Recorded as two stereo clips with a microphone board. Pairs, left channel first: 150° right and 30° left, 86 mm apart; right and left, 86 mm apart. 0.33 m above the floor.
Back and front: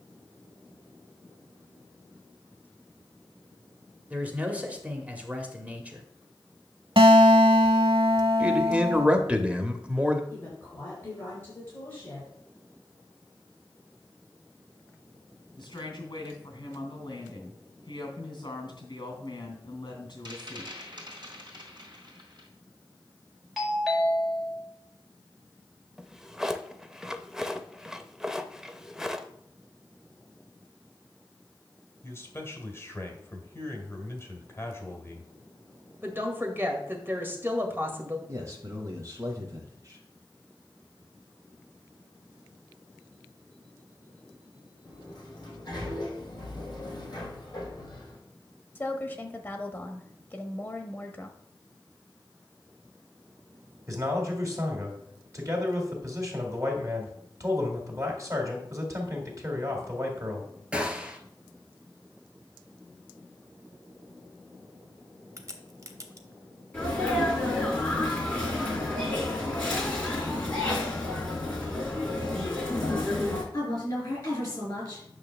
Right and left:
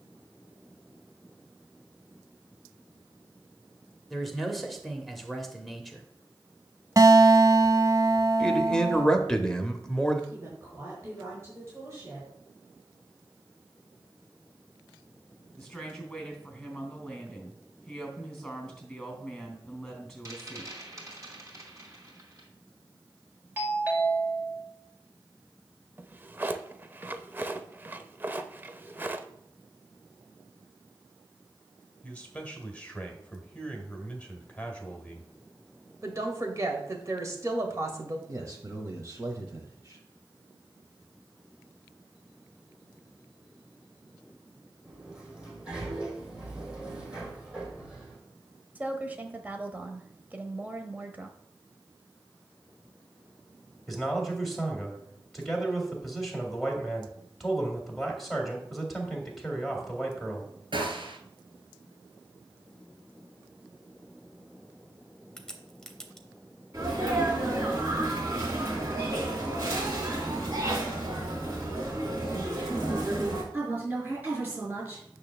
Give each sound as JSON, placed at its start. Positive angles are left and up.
{"t": 4.1, "sound": "a man speaking", "azimuth_deg": 0, "distance_m": 1.3}
{"t": 7.0, "sound": "a guitar", "azimuth_deg": 40, "distance_m": 0.7}
{"t": 8.4, "sound": "a man speaking", "azimuth_deg": -20, "distance_m": 0.9}
{"t": 10.3, "sound": "a woman speaking", "azimuth_deg": 155, "distance_m": 5.0}
{"t": 15.6, "sound": "a woman speaking", "azimuth_deg": -175, "distance_m": 3.5}
{"t": 20.2, "sound": "a rattle", "azimuth_deg": 45, "distance_m": 2.5}
{"t": 23.6, "sound": "a doorbell", "azimuth_deg": 115, "distance_m": 2.0}
{"t": 26.0, "sound": "a drawer", "azimuth_deg": 105, "distance_m": 0.5}
{"t": 32.0, "sound": "a man speaking", "azimuth_deg": -150, "distance_m": 1.5}
{"t": 36.0, "sound": "a woman speaking", "azimuth_deg": 80, "distance_m": 1.6}
{"t": 38.3, "sound": "a man speaking", "azimuth_deg": 60, "distance_m": 1.3}
{"t": 44.9, "sound": "a sliding door", "azimuth_deg": 170, "distance_m": 4.0}
{"t": 48.8, "sound": "a woman speaking", "azimuth_deg": 150, "distance_m": 1.1}
{"t": 53.9, "sound": "a man speaking", "azimuth_deg": 0, "distance_m": 2.0}
{"t": 60.7, "sound": "a gunshot", "azimuth_deg": 110, "distance_m": 1.2}
{"t": 65.4, "sound": "a crack", "azimuth_deg": -10, "distance_m": 1.0}
{"t": 66.7, "sound": "a sneeze", "azimuth_deg": 140, "distance_m": 3.0}
{"t": 73.5, "sound": "a woman speaking", "azimuth_deg": 160, "distance_m": 4.5}